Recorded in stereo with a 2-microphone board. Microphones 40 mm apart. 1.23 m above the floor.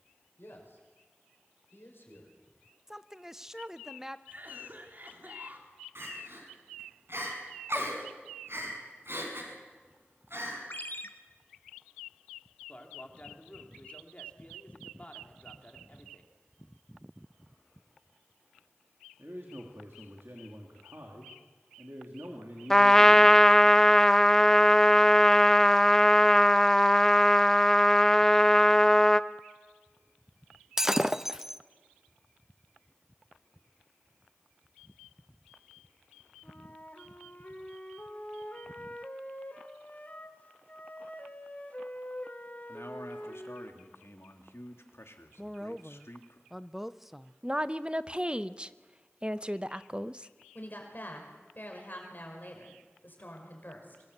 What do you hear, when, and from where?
0.4 s a man speaking: 65° left (ahead or behind), 6 m
2.9 s a woman speaking: 10° right (ahead or behind), 0.8 m
4.3 s a cough: 50° right (ahead or behind), 3 m
6.0 s crying: 70° right (ahead or behind), 5 m
10.7 s a ringtone: 50° left (ahead or behind), 1.3 m
12.7 s a man speaking: 30° left (ahead or behind), 2.5 m
19.2 s a man speaking: 80° right, 3 m
22.7 s a trumpet: 15° left (ahead or behind), 0.6 m
30.8 s breaking glass: 10° right (ahead or behind), 0.7 m
36.4 s a flute: 35° left (ahead or behind), 2.5 m
42.7 s a man speaking: 85° left, 2.5 m
45.4 s a woman speaking: 5° right (ahead or behind), 0.8 m
47.4 s a woman speaking: 25° right (ahead or behind), 0.8 m
50.5 s a woman speaking: 45° left (ahead or behind), 5.5 m